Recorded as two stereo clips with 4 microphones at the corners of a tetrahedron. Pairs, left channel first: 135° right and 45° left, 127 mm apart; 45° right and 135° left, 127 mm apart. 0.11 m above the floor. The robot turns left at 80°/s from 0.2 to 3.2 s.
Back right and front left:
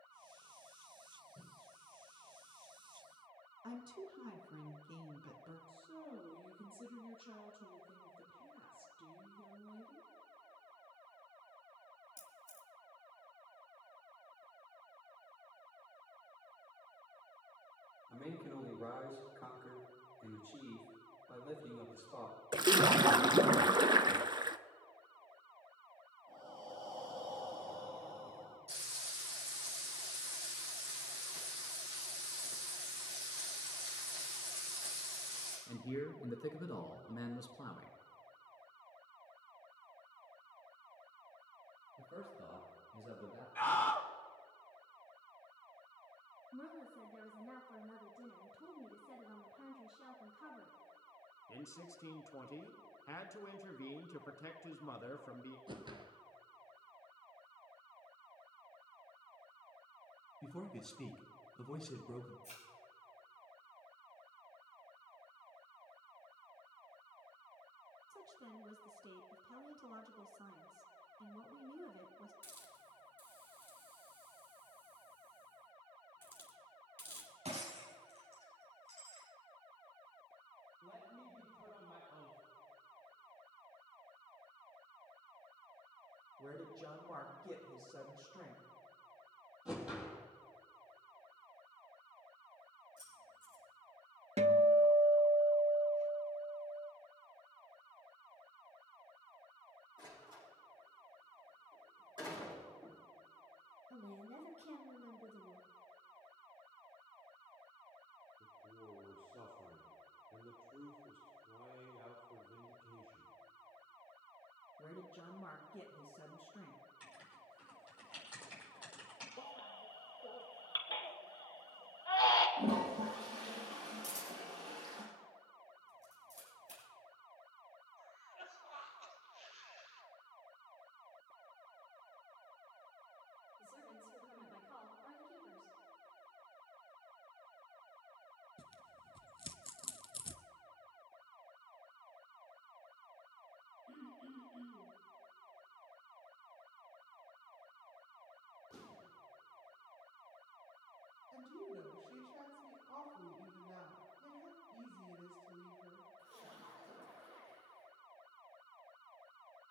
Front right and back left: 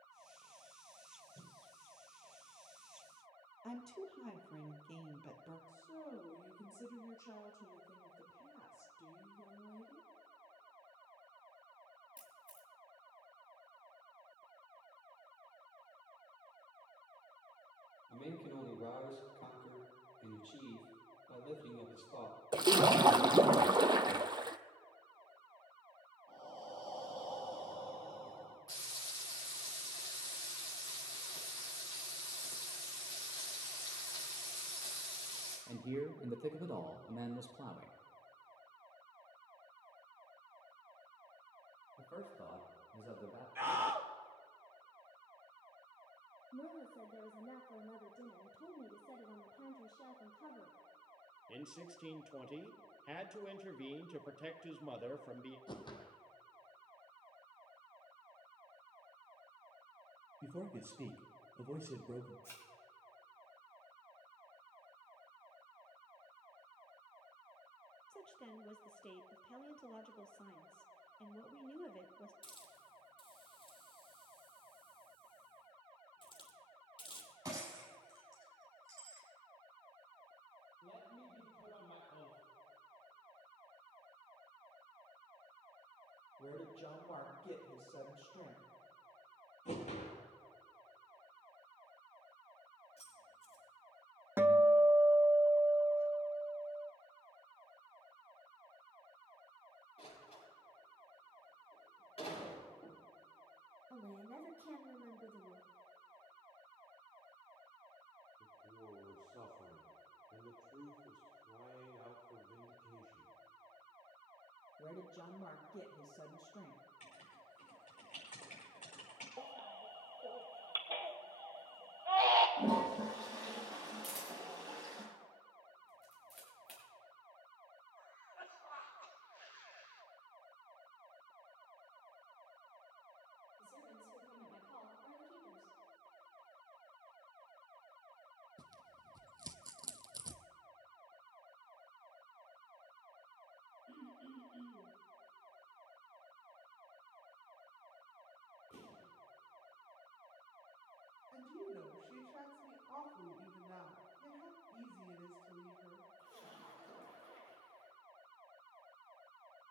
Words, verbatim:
I'm too high for any game but books. So, you consider your childhood a thing of the past, do you, young lady? A man can only rise, conquer, and achieve by lifting up his thought. And here, in the thick of it all, a man was plowing. The first thought was of the battle. Mother said there was enough for another dinner and told me to set it on the pantry shelf and cover it. In sixteen twenty, had to intervene to protect his mother from being... Before he could speak, the voice had broken. Such then was the state of paleontological science, and what we knew of it was... Let me be put on my oath. Where did John Mark get his sudden strength? A man never can remember the war. The poor were suffering. And the truth was crying out for vindication. Where did John Mark get his sudden strength? The servants who come at my call are the keepers. And do you know, she attracts me awfully even now, yet how easy it is to leave her.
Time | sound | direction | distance
1.4 | footsteps | 95° left | 3.5 m
3.6 | a woman speaking | 40° left | 1.9 m
5.7 | a woman speaking | 15° left | 2.5 m
12.2 | a camera shutter | 145° right | 2.0 m
18.1 | a man speaking | 25° right | 5.5 m
22.5 | a splash | 90° left | 0.5 m
26.3 | breathing | straight ahead | 7.5 m
28.7 | frying | 15° left | 6.5 m
35.7 | a man speaking | straight behind | 1.4 m
42.0 | a man speaking | 25° left | 3.5 m
43.5 | a scream | 170° left | 1.1 m
46.5 | a woman speaking | 35° right | 1.3 m
51.5 | a man speaking | 150° right | 1.1 m
55.7 | a whoosh | straight ahead | 0.8 m
60.4 | a man speaking | 145° left | 1.5 m
62.4 | a thud | 25° left | 3.5 m
68.1 | a woman speaking | 30° left | 1.3 m
72.4 | a hiss | 70° right | 2.5 m
77.5 | breaking glass | 70° left | 6 m
80.8 | a man speaking | 10° right | 6.5 m
86.4 | a man speaking | 10° right | 6 m
89.7 | a whoosh | 35° right | 3.5 m
93.0 | keys jangling | 5° right | 7 m
94.4 | a guitar | 65° left | 0.6 m
100.0 | a door slam | 5° right | 7.5 m
103.9 | a woman speaking | 65° left | 3 m
108.4 | a man speaking | 85° left | 3 m
114.8 | a man speaking | 70° right | 1.7 m
117.0 | writing | 35° right | 5.5 m
119.4 | a baby crying | straight behind | 1.4 m
122.6 | a toilet flushing | 75° left | 6.5 m
124.0 | a camera shutter | 45° left | 4.5 m
128.0 | a cough | 30° left | 3 m
133.6 | a woman speaking | 35° right | 5.5 m
138.6 | tearing paper | 175° right | 0.6 m
143.9 | throat clearing | 10° left | 5 m
148.7 | an explosion | 55° right | 3 m
151.3 | a woman speaking | 70° left | 5 m
156.2 | a splash | 20° left | 5.5 m